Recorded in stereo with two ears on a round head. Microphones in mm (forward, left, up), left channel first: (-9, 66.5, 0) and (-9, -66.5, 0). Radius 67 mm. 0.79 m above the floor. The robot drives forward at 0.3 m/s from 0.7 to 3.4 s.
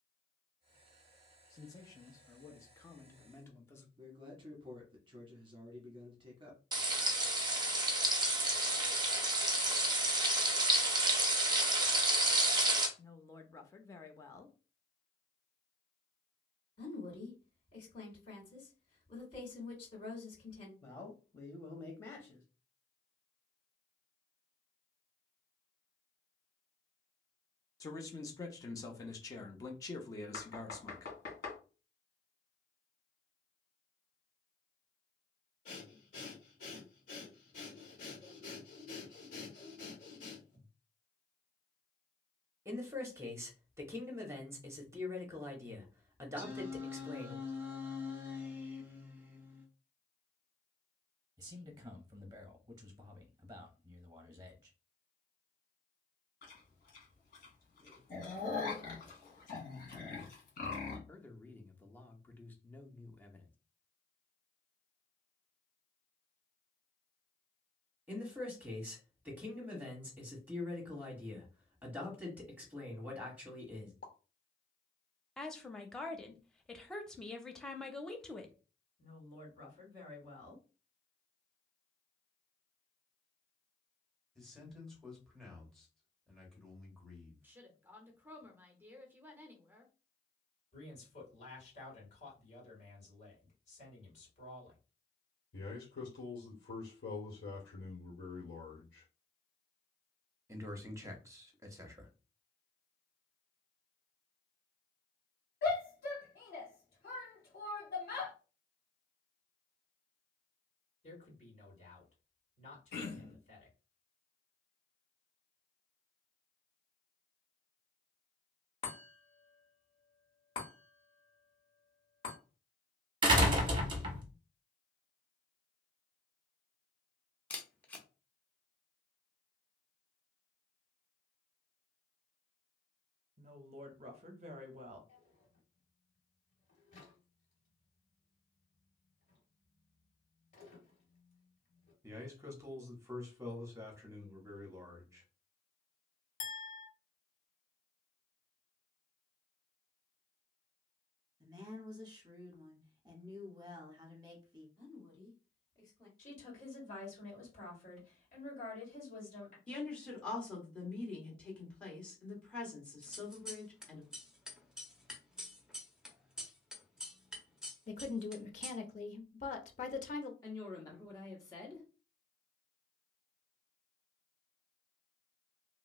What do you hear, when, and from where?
1.5 s a man speaking: 25° left (ahead or behind), 0.6 m; by 3.9 s 15° left (ahead or behind), 0.8 m
4.0 s a man speaking: 35° right (ahead or behind), 0.9 m
6.7 s frying: 30° right (ahead or behind), 0.7 m
13.0 s a woman speaking: 20° left (ahead or behind), 0.5 m
16.8 s a woman speaking: 50° left (ahead or behind), 2.5 m
20.8 s a man speaking: 15° left (ahead or behind), 0.7 m
27.8 s a man speaking: 20° left (ahead or behind), 0.6 m
30.3 s knocking: 75° left (ahead or behind), 1.7 m
35.6 s breathing: 55° left (ahead or behind), 2.0 m
42.6 s a man speaking: 20° right (ahead or behind), 0.9 m
46.4 s singing: 15° right (ahead or behind), 0.7 m
51.4 s a man speaking: 30° right (ahead or behind), 0.8 m
56.4 s chewing: 60° left (ahead or behind), 1.3 m
61.1 s a man speaking: 10° left (ahead or behind), 0.7 m
68.1 s a man speaking: 10° right (ahead or behind), 1.5 m
74.0 s a pop: 60° left (ahead or behind), 0.8 m
75.4 s a woman speaking: 5° left (ahead or behind), 0.5 m
79.0 s a woman speaking: 45° left (ahead or behind), 2.5 m
84.3 s a man speaking: centre (ahead or behind), 1.6 m
87.4 s a woman speaking: 15° right (ahead or behind), 0.7 m
90.7 s a man speaking: 50° left (ahead or behind), 2.5 m
95.5 s a man speaking: 75° left (ahead or behind), 2.0 m
100.5 s a man speaking: 20° right (ahead or behind), 0.8 m
105.6 s a shout: 70° left (ahead or behind), 1.6 m
111.0 s a man speaking: 50° left (ahead or behind), 2.5 m
112.9 s throat clearing: 75° left (ahead or behind), 2 m
118.8 s a chime: 35° left (ahead or behind), 1.4 m
123.2 s a door slam: 35° right (ahead or behind), 0.9 m
127.5 s a camera shutter: 10° left (ahead or behind), 0.6 m
133.4 s a woman speaking: 45° right (ahead or behind), 0.6 m
135.1 s a drawer: 55° left (ahead or behind), 2.5 m
142.0 s a man speaking: 20° right (ahead or behind), 1.0 m
146.4 s a clink: 55° left (ahead or behind), 1.0 m
151.4 s a woman speaking: 30° right (ahead or behind), 1.2 m
154.8 s a woman speaking: 25° left (ahead or behind), 1.9 m
156.2 s a woman speaking: 50° left (ahead or behind), 2.5 m
159.7 s a woman speaking: 5° left (ahead or behind), 1.5 m
163.0 s scissors: 5° right (ahead or behind), 0.8 m
167.9 s a woman speaking: 50° left (ahead or behind), 0.7 m
170.4 s a woman speaking: 25° left (ahead or behind), 1.3 m